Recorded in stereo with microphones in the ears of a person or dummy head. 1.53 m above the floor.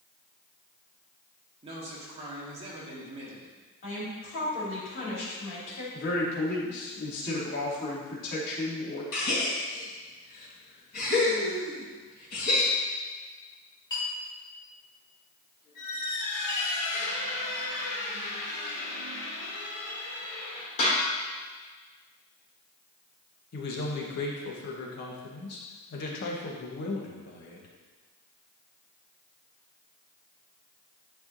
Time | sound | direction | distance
1.6 | a man speaking | 30° right (ahead or behind) | 1.7 m
3.8 | a woman speaking | 50° left (ahead or behind) | 3 m
5.9 | a man speaking | 60° left (ahead or behind) | 3 m
9.1 | a gasp | 60° left (ahead or behind) | 3 m
13.9 | a clink | 30° left (ahead or behind) | 2 m
15.8 | a squeak | 50° left (ahead or behind) | 1.4 m
20.8 | a snare drum | 45° left (ahead or behind) | 2.5 m
23.5 | a man speaking | 60° left (ahead or behind) | 1.2 m